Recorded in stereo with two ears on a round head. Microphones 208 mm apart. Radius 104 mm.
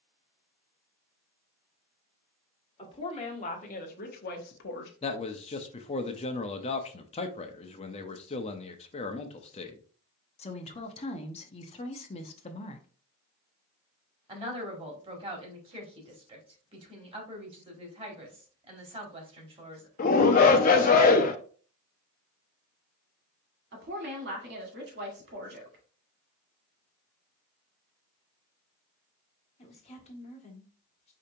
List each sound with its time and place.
2.8 s a woman speaking: 25° left (ahead or behind), 1.6 m; by 4.9 s 55° left (ahead or behind), 0.9 m
5.0 s a man speaking: 30° left (ahead or behind), 0.7 m
10.4 s a woman speaking: 30° left (ahead or behind), 0.7 m
14.3 s a woman speaking: 25° right (ahead or behind), 1.7 m
20.0 s a shout: 40° left (ahead or behind), 0.8 m
23.7 s a woman speaking: 55° right (ahead or behind), 2 m
29.6 s a woman speaking: 30° left (ahead or behind), 1.5 m